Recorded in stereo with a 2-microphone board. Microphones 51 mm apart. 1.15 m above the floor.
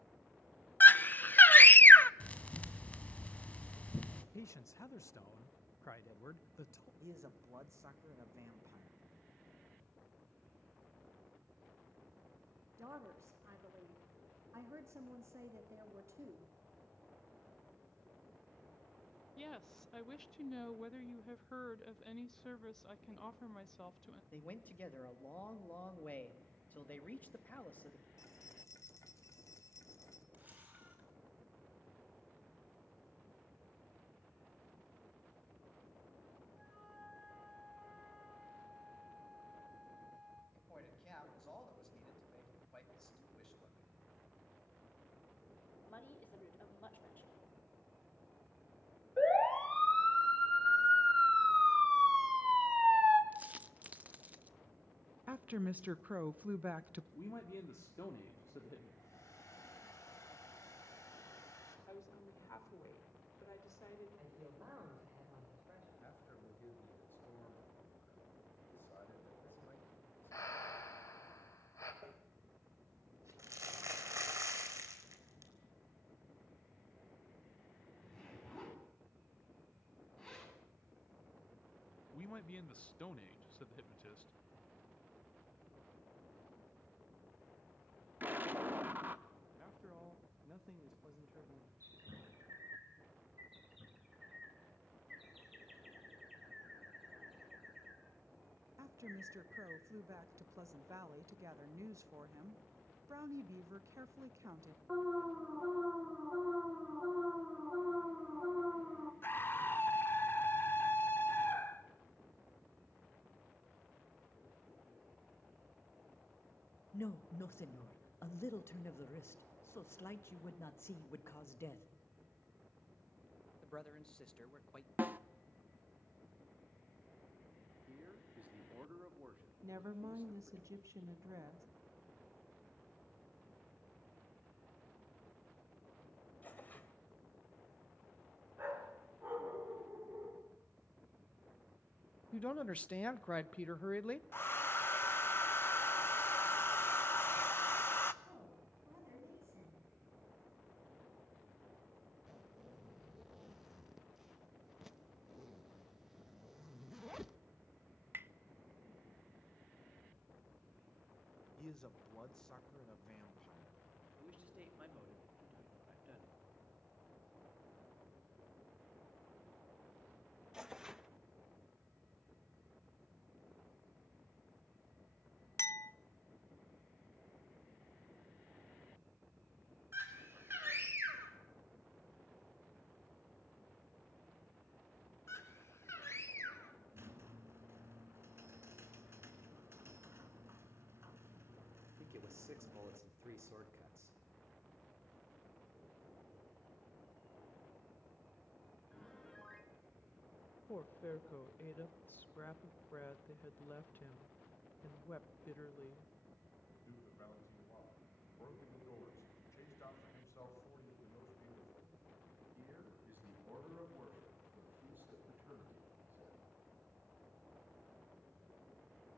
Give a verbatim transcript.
"Patience Heatherstone!" cried Edward. "The to- he is a bloodsucker and a vampire." "Daughters, I believe. I heard someone say that there were two." "Yes, I wish to know whether you have heard of any service I can offer myself to." They went together a long, long way, till they reached the palace of the... The appointed cap was all that was needed to make him quite distinguished looking. Money is the root of much tragedy. After Mister Crow flew back to... "We might be in the Stone Age," said the Higgins. I was only half awake, but I decided... I feel bound to add my discretion. After McGoogie had stormed for a while, he decided that this might be his... "We might be in the Stone Age," said the hypnotist. After all, nothing is pleasanter than... After Mister Crow flew back to Pleasant Valley to gather news for him, Brownie Beaver carefully counted... "No, no, senor. A little turn of the wrist, so slight you would not see, would cause death." The brother and sister were quite... "Here is the order of worship." Never mind this Egyptian address. "You don't understand," cried Peter hurriedly. "He is a bloodsucker and a vampire." "I wish to state my motive in doing what I've done." I think it was six bullets and three sword cuts. Poor Ferko ate up the scrap of bread they had left him and wept bitterly. The Duke of Valentinois, broken the doors, chased after himself forty of the most beautiful. "Here is the order of worship for the Feast of Paternity," he said.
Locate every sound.
0.8 s a scream: 35° left (ahead or behind), 0.6 m
2.2 s a thud: 25° left (ahead or behind), 1.8 m
4.3 s a man speaking: 70° left (ahead or behind), 0.6 m
7.0 s a man speaking: 70° right (ahead or behind), 1.7 m
12.8 s a woman speaking: 65° right (ahead or behind), 2 m
19.4 s a woman speaking: 5° left (ahead or behind), 0.6 m
24.3 s a man speaking: 30° left (ahead or behind), 2 m
28.2 s keys jangling: 90° left, 1.7 m
30.3 s a camera shutter: 35° right (ahead or behind), 5 m
36.5 s a flute: 5° right (ahead or behind), 4.5 m
40.5 s a man speaking: 10° left (ahead or behind), 6 m
45.9 s a woman speaking: 35° left (ahead or behind), 3.5 m
49.2 s a siren: 15° left (ahead or behind), 6.5 m; by 53.2 s 30° right (ahead or behind), 2.5 m
53.3 s a dropped coin: 30° right (ahead or behind), 1.0 m
55.3 s a woman speaking: 30° right (ahead or behind), 0.8 m
57.1 s a man speaking: 65° left (ahead or behind), 2 m
59.0 s a hair dryer: 85° left, 5.5 m
61.9 s a woman speaking: 85° left, 4.5 m
64.2 s a man speaking: 40° right (ahead or behind), 5.5 m
66.0 s a man speaking: 40° left (ahead or behind), 5.5 m
70.3 s breathing: 85° left, 5 m
72.0 s crumpling: 70° right (ahead or behind), 4 m
78.0 s a zipper: 10° left (ahead or behind), 9 m
82.1 s a man speaking: 25° left (ahead or behind), 0.7 m
88.2 s an explosion: 35° right (ahead or behind), 1.0 m
89.5 s a man speaking: 15° right (ahead or behind), 1.6 m
91.8 s a bird: 85° right, 9 m
93.5 s a bird: 5° right (ahead or behind), 5.5 m
98.8 s a woman speaking: 75° right (ahead or behind), 1.1 m
104.9 s an alarm: 15° right (ahead or behind), 2 m
109.2 s a scream: 45° left (ahead or behind), 2.5 m
116.9 s a woman speaking: 55° left (ahead or behind), 1.9 m
123.6 s a man speaking: 15° left (ahead or behind), 1.0 m
125.0 s a snare drum: 35° right (ahead or behind), 0.8 m
127.9 s a man speaking: 30° right (ahead or behind), 2.5 m
129.6 s a woman speaking: 80° right, 1.6 m
136.4 s tearing paper: 35° left (ahead or behind), 2 m
138.6 s a dog barking: 45° right (ahead or behind), 4 m
142.3 s a man speaking: 25° left (ahead or behind), 0.8 m
144.3 s a hair dryer: 45° left (ahead or behind), 1.0 m
148.2 s a woman speaking: 55° right (ahead or behind), 9 m
152.3 s a zipper: 5° right (ahead or behind), 0.7 m
158.1 s tapping: 45° right (ahead or behind), 0.6 m
161.6 s a man speaking: 10° left (ahead or behind), 1.3 m
164.2 s a man speaking: 25° right (ahead or behind), 3 m
170.5 s tearing paper: 10° right (ahead or behind), 0.6 m
175.6 s a clink: 60° left (ahead or behind), 0.6 m
179.9 s a scream: 50° right (ahead or behind), 4 m
185.3 s a scream: 60° left (ahead or behind), 3 m
186.9 s a squeak: 55° right (ahead or behind), 2 m
192.0 s a man speaking: 60° right (ahead or behind), 3 m
198.9 s a piano: 10° left (ahead or behind), 2.5 m
200.7 s a woman speaking: 40° left (ahead or behind), 1.1 m
206.7 s a man speaking: 65° left (ahead or behind), 6 m
212.6 s a man speaking: 40° right (ahead or behind), 8.5 m